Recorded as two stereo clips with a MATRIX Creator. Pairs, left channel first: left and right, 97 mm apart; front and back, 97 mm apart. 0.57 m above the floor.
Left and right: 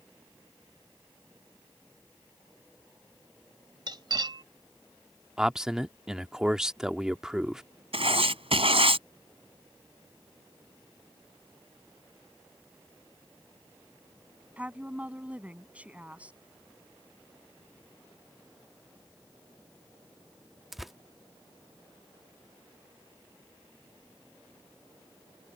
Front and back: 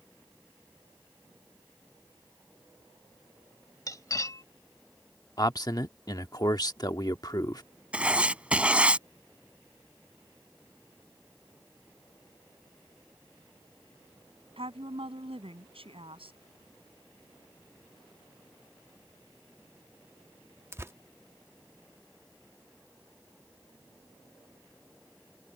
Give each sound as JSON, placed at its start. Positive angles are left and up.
{"t": 3.9, "sound": "cutlery clinking", "azimuth_deg": -50}
{"t": 5.4, "sound": "a man speaking", "azimuth_deg": -10}
{"t": 7.9, "sound": "writing", "azimuth_deg": -100}
{"t": 14.6, "sound": "a woman speaking", "azimuth_deg": -165}
{"t": 20.7, "sound": "tearing paper", "azimuth_deg": -175}